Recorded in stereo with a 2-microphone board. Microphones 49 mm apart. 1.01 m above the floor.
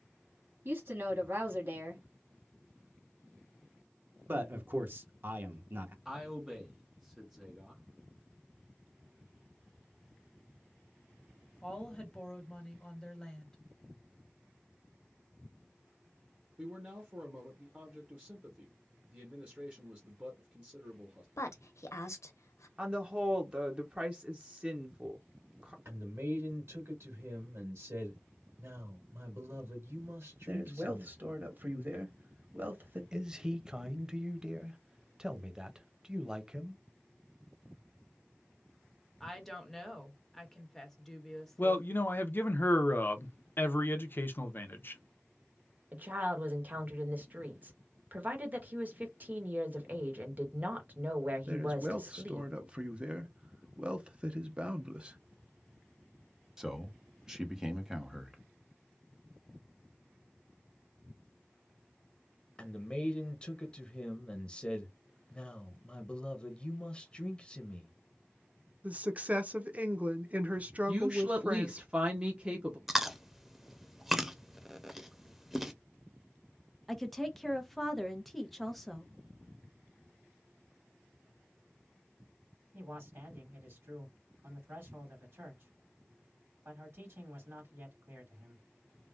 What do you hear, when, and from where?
0.7 s a woman speaking: 50° right (ahead or behind), 1.6 m
4.3 s a man speaking: 45° right (ahead or behind), 0.8 m
6.0 s a man speaking: centre (ahead or behind), 0.9 m
11.6 s a woman speaking: 10° left (ahead or behind), 1.4 m
16.6 s a man speaking: 30° right (ahead or behind), 0.8 m
21.4 s a woman speaking: 85° left, 0.8 m
22.8 s a woman speaking: 20° right (ahead or behind), 0.5 m
25.9 s a man speaking: 65° right (ahead or behind), 1.8 m
30.5 s a man speaking: 40° right (ahead or behind), 1.1 m
33.1 s a man speaking: 15° right (ahead or behind), 0.6 m
39.2 s a woman speaking: 5° left (ahead or behind), 1.1 m
41.6 s a man speaking: 45° left (ahead or behind), 0.5 m
45.9 s a woman speaking: 40° right (ahead or behind), 1.0 m
51.5 s a man speaking: 25° right (ahead or behind), 0.7 m
56.6 s a man speaking: 10° right (ahead or behind), 0.8 m
62.6 s a man speaking: 20° left (ahead or behind), 0.7 m
68.8 s a woman speaking: 30° right (ahead or behind), 0.6 m
70.9 s a woman speaking: 20° right (ahead or behind), 0.7 m
72.9 s chewing: 5° right (ahead or behind), 0.5 m
76.9 s a woman speaking: centre (ahead or behind), 0.6 m
82.7 s a man speaking: 55° right (ahead or behind), 1.8 m